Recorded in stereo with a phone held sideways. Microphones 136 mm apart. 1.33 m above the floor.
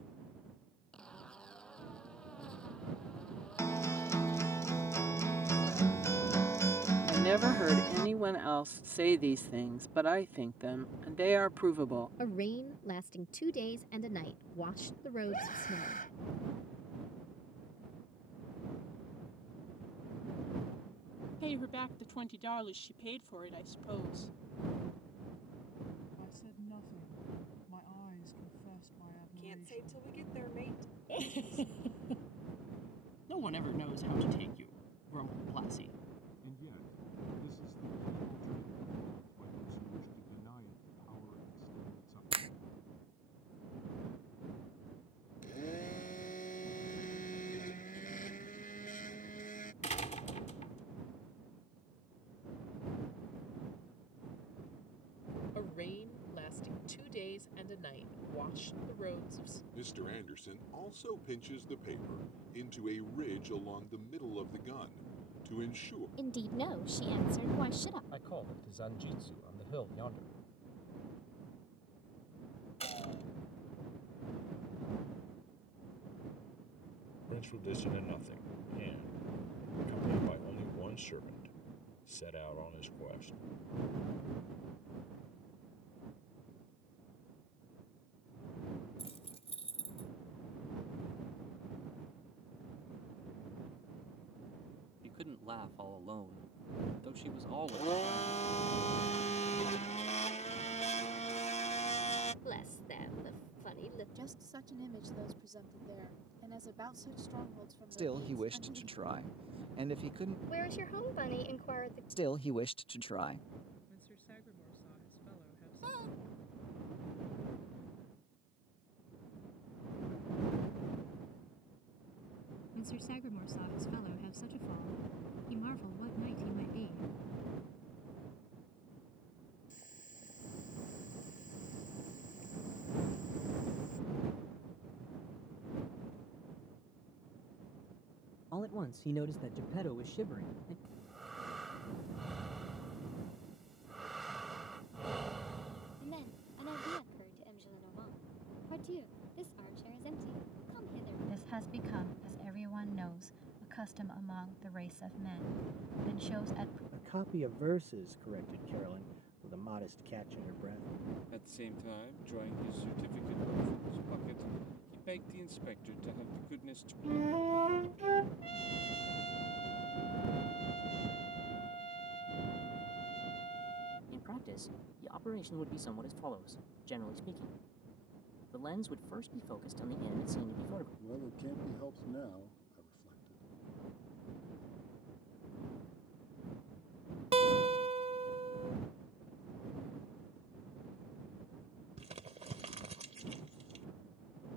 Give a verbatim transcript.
I never heard anyone else say these things, but I think them, and they are provable. A rain lasting two days and a night washed the roads of snow. Pay her back the twenty dollars she paid for it, I suppose. I said nothing. My eyes confessed my admiration. Can't say till we get there, mate. No one ever knows how to take you, grumbled Blassie. And yet, this is the alternative. But those who wish to deny it the power and stand its up. A rain lasting two days and a night washed the roads of... Mister Anderson also pinches the paper into a ridge along the middle of the gun to ensure... Indeed no, she answered. Why should I? I call it the Zanjitsu on the hill yonder. Prince Radisson and nothing, and, accompanied by only one servant, set out on his quest. Couldn't laugh all alone, though she was always... Bless them, the funny little... Just such an image those presented there, and as about such strongholds from... Still, he wished to try, and if he couldn't... Where is your home, Bunny? Inquired the... Still, he wished to try. When Sir Sagramore saw his fellow have... When Sir Sagramore saw his fellow have such a fall, he marveled what knight he might be. All at once, he noticed that Geppetto was shivering. And And then, an idea occurred to M. Gillenormand. Pardieu, this armchair is empty. Come hither. This has become, as everyone knows, a custom among the race of men, and shows at... A copy of verses, corrected Carolyn, with a modest catch in her breath. At the same time, drawing his certificate from his pocket, he begged the inspector to have the goodness to... In practice, the operation would be somewhat as follows, generally speaking. The lens would first be focused on the animate scene to be photographed. Well, it can't be helped now, I reflected.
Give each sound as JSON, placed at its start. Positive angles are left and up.
{"t": 0.9, "sound": "a zipper", "side_deg": 5}
{"t": 3.6, "sound": "a guitar", "side_deg": 20}
{"t": 7.1, "sound": "a woman speaking", "side_deg": -15}
{"t": 12.2, "sound": "a woman speaking", "side_deg": 85}
{"t": 15.2, "sound": "a scream", "side_deg": 85}
{"t": 21.4, "sound": "a woman speaking", "side_deg": 45}
{"t": 26.2, "sound": "a woman speaking", "side_deg": 90}
{"t": 29.3, "sound": "a woman speaking", "side_deg": 70}
{"t": 31.1, "sound": "a giggle", "side_deg": 75}
{"t": 33.3, "sound": "a woman speaking", "side_deg": 60}
{"t": 36.4, "sound": "a man speaking", "side_deg": 25}
{"t": 42.3, "sound": "a finger snap", "side_deg": -40}
{"t": 45.4, "sound": "a blender", "side_deg": 85}
{"t": 49.8, "sound": "a door slam", "side_deg": 60}
{"t": 55.5, "sound": "a woman speaking", "side_deg": 80}
{"t": 59.8, "sound": "a man speaking", "side_deg": 60}
{"t": 66.2, "sound": "a woman speaking", "side_deg": 40}
{"t": 68.1, "sound": "a man speaking", "side_deg": 35}
{"t": 72.8, "sound": "a gunshot", "side_deg": 50}
{"t": 77.3, "sound": "a man speaking", "side_deg": 70}
{"t": 89.0, "sound": "keys jangling", "side_deg": 45}
{"t": 95.0, "sound": "a man speaking", "side_deg": -45}
{"t": 97.7, "sound": "a blender", "side_deg": 55}
{"t": 102.4, "sound": "a woman speaking", "side_deg": 80}
{"t": 104.2, "sound": "a woman speaking", "side_deg": -30}
{"t": 107.9, "sound": "a man speaking", "side_deg": -40}
{"t": 110.5, "sound": "a woman speaking", "side_deg": 85}
{"t": 112.1, "sound": "a man speaking", "side_deg": 40}
{"t": 113.9, "sound": "a woman speaking", "side_deg": 10}
{"t": 115.8, "sound": "a squeak", "side_deg": -80}
{"t": 122.8, "sound": "a woman speaking", "side_deg": 90}
{"t": 129.7, "sound": "boiling", "side_deg": 70}
{"t": 138.5, "sound": "a man speaking", "side_deg": 25}
{"t": 140.8, "sound": "breathing", "side_deg": 0}
{"t": 146.0, "sound": "a woman speaking", "side_deg": 45}
{"t": 151.3, "sound": "a woman speaking", "side_deg": -5}
{"t": 156.9, "sound": "a man speaking", "side_deg": -50}
{"t": 161.3, "sound": "a man speaking", "side_deg": 80}
{"t": 167.0, "sound": "a flute", "side_deg": -55}
{"t": 168.4, "sound": "a trumpet", "side_deg": 50}
{"t": 174.1, "sound": "a man speaking", "side_deg": 30}
{"t": 181.0, "sound": "a man speaking", "side_deg": 35}
{"t": 187.3, "sound": "a guitar", "side_deg": -45}
{"t": 192.0, "sound": "crumpling", "side_deg": -55}